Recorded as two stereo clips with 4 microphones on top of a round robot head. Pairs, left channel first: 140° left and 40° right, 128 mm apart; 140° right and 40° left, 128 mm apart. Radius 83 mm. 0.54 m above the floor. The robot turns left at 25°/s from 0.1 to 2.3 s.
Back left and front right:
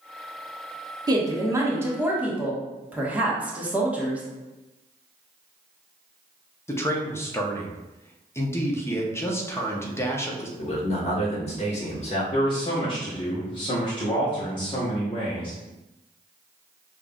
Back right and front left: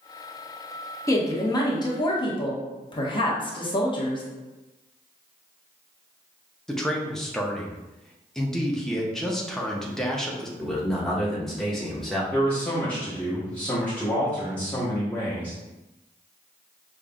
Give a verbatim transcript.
He had given money to poor people, perhaps to soldiers. The train was starting. Indeed, he had just time to dash up the... It was none other than Stacy himself. There was so much to do, so much to alter in so many ways.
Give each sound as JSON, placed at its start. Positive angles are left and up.
{"t": 1.1, "sound": "a woman speaking", "azimuth_deg": -85, "distance_m": 1.2}
{"t": 6.7, "sound": "a man speaking", "azimuth_deg": 145, "distance_m": 0.8}
{"t": 10.6, "sound": "a man speaking", "azimuth_deg": 135, "distance_m": 1.4}
{"t": 12.3, "sound": "a man speaking", "azimuth_deg": 150, "distance_m": 1.0}